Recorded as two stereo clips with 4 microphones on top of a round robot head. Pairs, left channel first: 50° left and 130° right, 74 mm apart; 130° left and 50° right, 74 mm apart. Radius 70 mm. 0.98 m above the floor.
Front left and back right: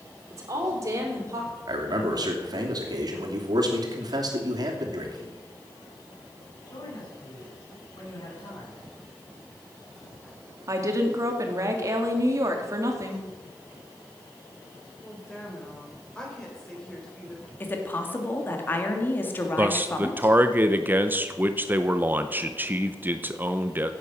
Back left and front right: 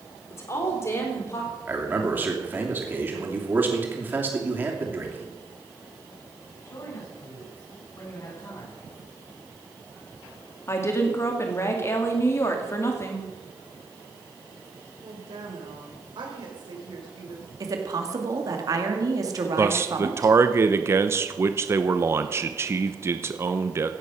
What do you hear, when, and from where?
0.3 s a woman speaking: straight behind, 3.5 m
1.7 s a man speaking: 115° right, 3 m
6.7 s a man speaking: 85° left, 7 m
10.7 s a woman speaking: 175° right, 2.5 m
15.0 s a woman speaking: 35° right, 4 m
17.6 s a woman speaking: 15° right, 2.5 m
19.6 s a man speaking: 85° right, 0.8 m